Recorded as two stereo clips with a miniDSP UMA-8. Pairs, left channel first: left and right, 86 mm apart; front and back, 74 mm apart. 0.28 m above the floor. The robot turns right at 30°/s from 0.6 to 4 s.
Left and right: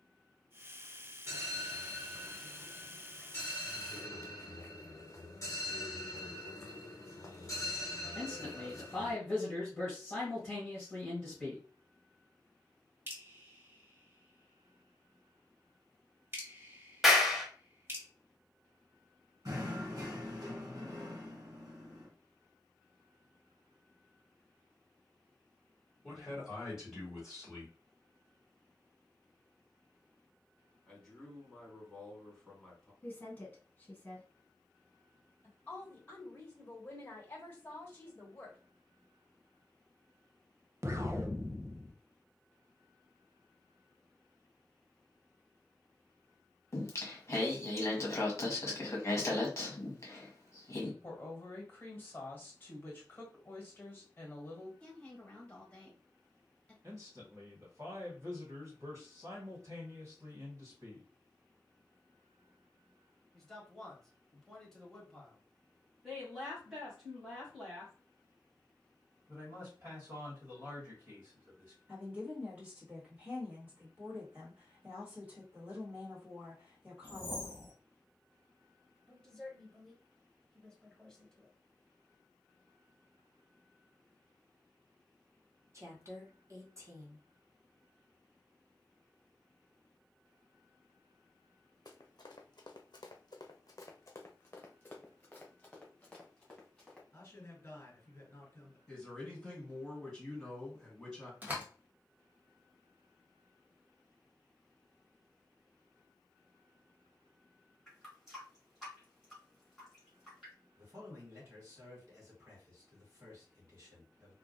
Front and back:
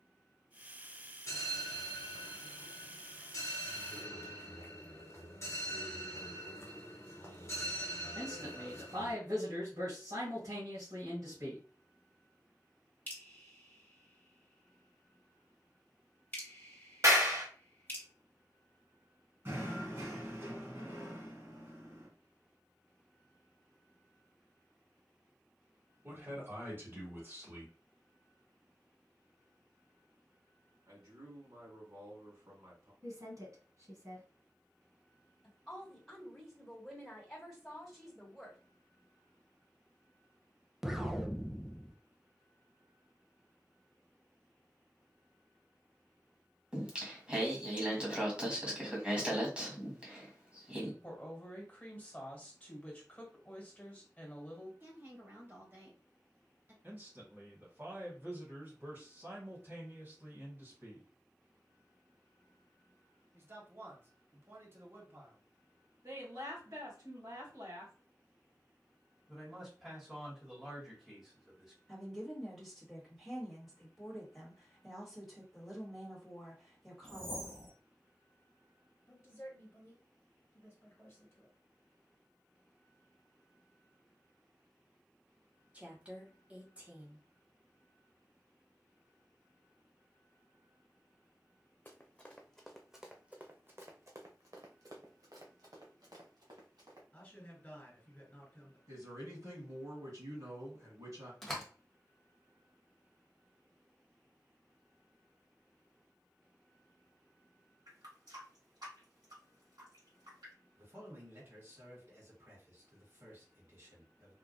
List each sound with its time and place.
1.3 s a bell: 35° right, 1.0 m; by 9.2 s 45° left, 1.0 m
8.2 s a man speaking: straight behind, 2.0 m
13.1 s dripping: 45° right, 1.6 m
17.0 s a clap: 175° right, 1.0 m
19.4 s knocking: 125° right, 1.9 m
26.0 s a man speaking: 170° right, 1.8 m
30.9 s a man speaking: 175° left, 2.5 m
33.0 s a woman speaking: 160° left, 1.6 m
35.4 s a woman speaking: 80° left, 1.3 m
40.8 s an explosion: 95° right, 0.5 m
46.7 s singing: 115° left, 1.2 m
51.0 s a woman speaking: 50° left, 1.5 m
54.8 s a woman speaking: 155° left, 1.5 m
56.8 s a man speaking: 130° right, 2 m
63.3 s a man speaking: 175° left, 1.1 m
66.0 s a woman speaking: 175° right, 1.9 m
69.3 s a man speaking: 105° right, 1.5 m
71.9 s a woman speaking: 85° right, 1.4 m
77.0 s a whoosh: 145° left, 1.4 m
79.1 s a woman speaking: 15° left, 1.4 m
85.7 s a woman speaking: 115° right, 1.4 m
91.8 s running footsteps: 60° left, 0.9 m; by 97.0 s 175° left, 2 m
97.1 s a man speaking: 45° left, 1.8 m
98.9 s a man speaking: 175° left, 2 m
101.4 s a door slam: 75° right, 1.0 m
107.9 s a running tap: 175° right, 2.5 m
110.8 s a man speaking: 140° right, 2.5 m